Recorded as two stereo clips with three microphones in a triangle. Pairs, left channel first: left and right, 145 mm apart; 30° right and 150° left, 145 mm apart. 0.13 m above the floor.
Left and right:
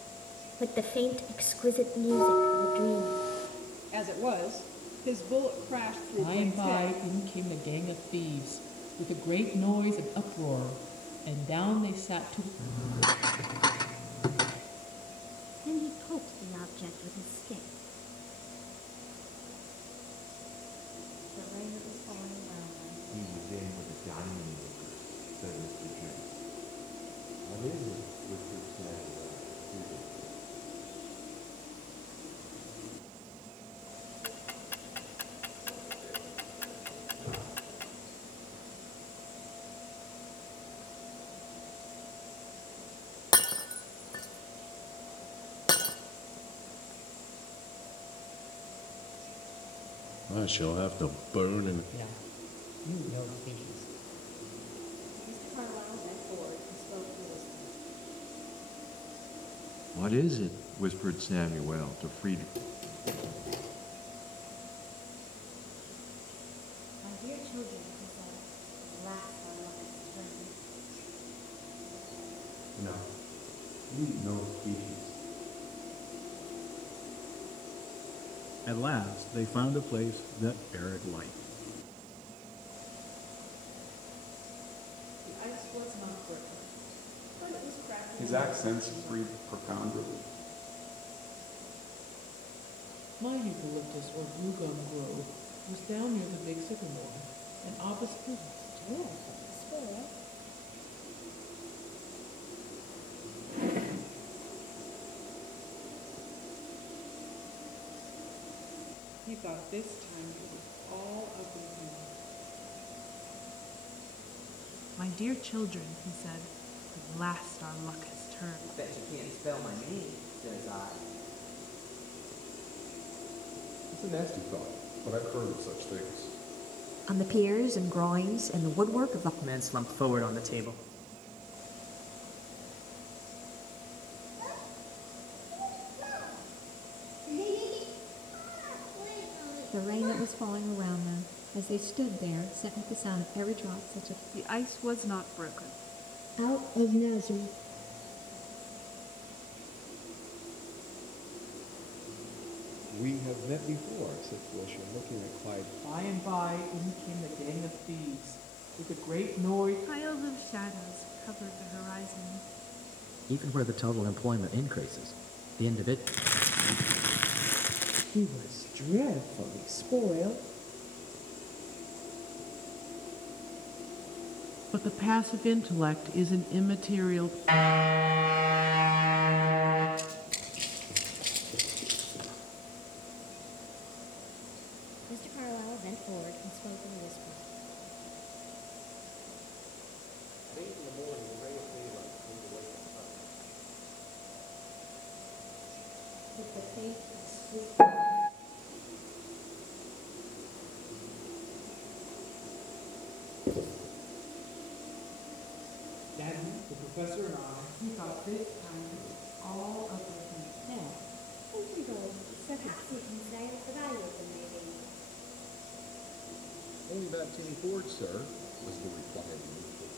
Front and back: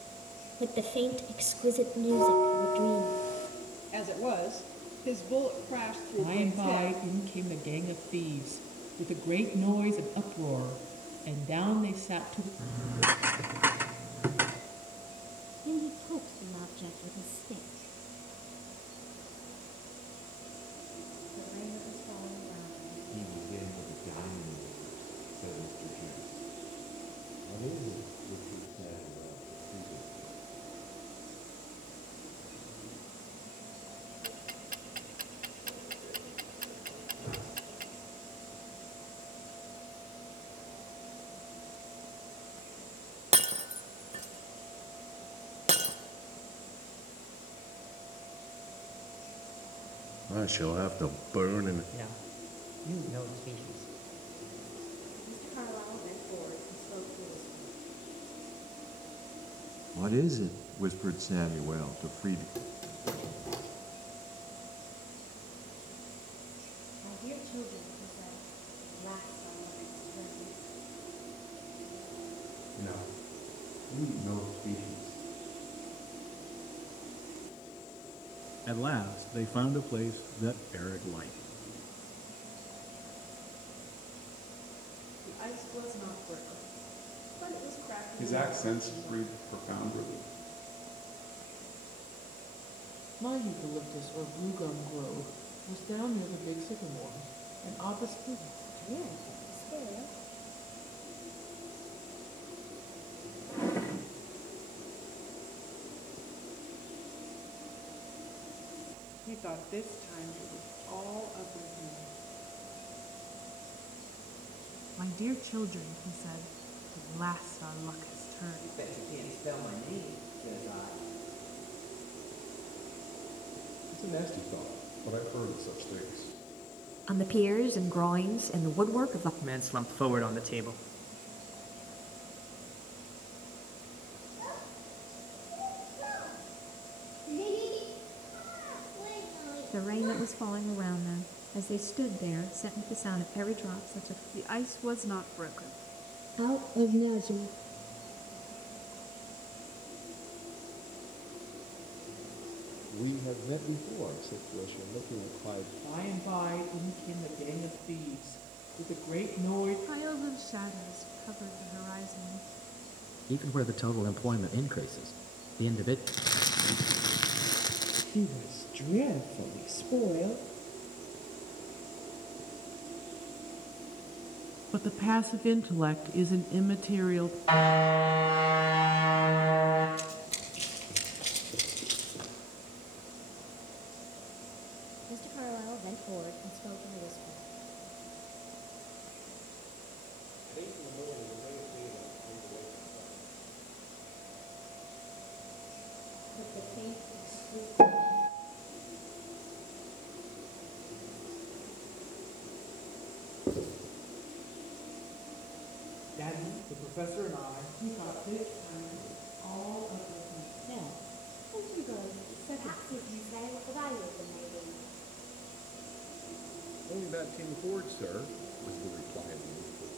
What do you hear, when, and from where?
0.6 s a woman speaking: 165° left, 1.9 m
2.1 s a bell: straight ahead, 6 m
3.9 s a woman speaking: 60° right, 3 m
6.2 s a woman speaking: 130° left, 2.5 m
12.6 s dishes clattering: 90° left, 0.9 m
15.7 s a woman speaking: 170° left, 1.4 m
21.4 s a woman speaking: 25° right, 7.5 m
23.1 s a man speaking: 15° right, 4.5 m
27.4 s a man speaking: straight ahead, 6 m
34.2 s ticking: 165° left, 1.0 m
37.2 s a whoosh: 50° right, 8 m
43.3 s breaking glass: 140° left, 1.0 m
50.3 s a man speaking: 90° left, 1.4 m
51.9 s a man speaking: 65° left, 3.5 m
55.3 s a woman speaking: 50° right, 6.5 m
60.0 s a man speaking: 160° left, 1.5 m
62.5 s a squeak: 100° right, 5 m
67.0 s a woman speaking: 40° right, 5.5 m
72.8 s a man speaking: 35° right, 9 m
78.7 s a man speaking: 30° left, 1.2 m
85.2 s a woman speaking: 70° right, 8 m
88.2 s a man speaking: 35° right, 5.5 m
93.2 s a woman speaking: 90° right, 4.5 m
98.3 s a woman speaking: 40° left, 2.5 m
103.5 s a drawer: 105° right, 2.5 m
109.3 s a woman speaking: 110° right, 3 m
115.0 s a woman speaking: 175° left, 1.5 m
118.7 s a man speaking: 5° left, 7.5 m
123.9 s a man speaking: 15° right, 6 m
127.1 s a woman speaking: 85° right, 1.4 m
129.4 s a man speaking: 135° right, 1.5 m
134.4 s a child speaking: 60° right, 5 m
139.7 s a woman speaking: 90° right, 1.5 m
144.3 s a woman speaking: 20° left, 1.1 m
146.4 s a woman speaking: 105° left, 1.7 m
152.9 s a man speaking: 80° right, 2.5 m
155.8 s a woman speaking: 15° right, 5.5 m
159.9 s a woman speaking: 150° left, 1.7 m
163.3 s a man speaking: 60° right, 1.3 m
166.1 s crumpling: 20° left, 1.1 m
168.1 s a woman speaking: 25° right, 2.5 m
174.7 s a woman speaking: 155° right, 1.1 m
177.5 s a car horn: 80° right, 4.5 m
180.0 s running footsteps: 75° right, 5.5 m; by 182.3 s 60° right, 7 m
185.1 s a woman speaking: 90° left, 2.5 m
190.5 s a man speaking: 15° left, 7 m
196.4 s a woman speaking: 45° right, 6.5 m
197.8 s a piano: 170° left, 0.8 m
203.5 s writing: 85° right, 8.5 m
206.2 s a man speaking: 105° right, 4 m
207.8 s a woman speaking: 15° left, 9 m
210.7 s a woman speaking: 65° right, 4.5 m
212.6 s a woman speaking: 85° right, 9 m
216.9 s a man speaking: 40° left, 2.5 m